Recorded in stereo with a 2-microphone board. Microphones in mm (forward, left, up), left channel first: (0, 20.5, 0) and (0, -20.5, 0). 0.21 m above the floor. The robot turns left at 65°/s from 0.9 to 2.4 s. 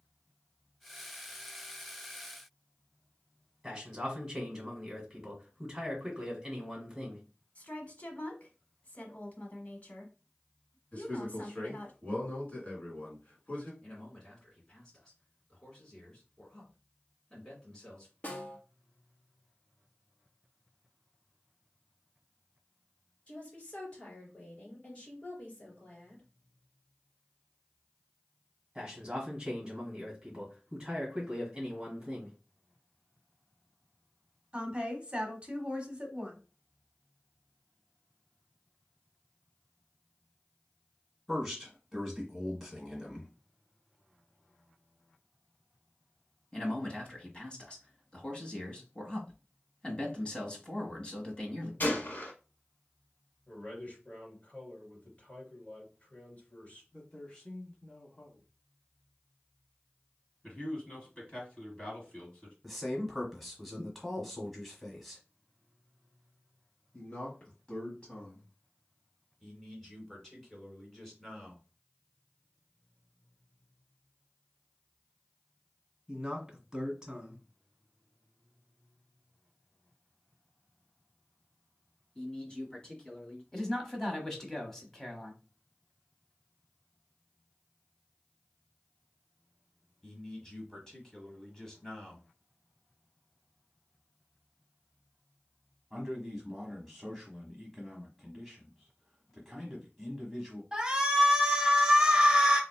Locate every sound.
3.6 s a man speaking: 10° right (ahead or behind), 1.6 m
7.5 s a woman speaking: 40° left (ahead or behind), 1.4 m
10.9 s a man speaking: 30° left (ahead or behind), 2.5 m
13.8 s a man speaking: 15° left (ahead or behind), 2.5 m
18.2 s a snare drum: 35° left (ahead or behind), 2 m
23.3 s a woman speaking: 25° left (ahead or behind), 2.5 m
28.8 s a man speaking: 15° right (ahead or behind), 1.8 m
34.5 s a woman speaking: 30° right (ahead or behind), 1.2 m
41.3 s a man speaking: centre (ahead or behind), 2 m
46.5 s a man speaking: 25° left (ahead or behind), 1.5 m
51.8 s a gunshot: 50° left (ahead or behind), 1.3 m
53.5 s a man speaking: 30° left (ahead or behind), 2.5 m
56.9 s a man speaking: 25° left (ahead or behind), 1.2 m
60.4 s a man speaking: 20° left (ahead or behind), 3 m
62.6 s a man speaking: centre (ahead or behind), 1.4 m
66.9 s a man speaking: 20° left (ahead or behind), 1.5 m
69.4 s a man speaking: 5° left (ahead or behind), 2.5 m
76.1 s a man speaking: 20° right (ahead or behind), 1.9 m
82.2 s a man speaking: 20° left (ahead or behind), 2 m
83.5 s a man speaking: 10° left (ahead or behind), 1.1 m
90.0 s a man speaking: 15° left (ahead or behind), 1.5 m
95.9 s a man speaking: centre (ahead or behind), 1.1 m
100.7 s a shout: 20° right (ahead or behind), 1.3 m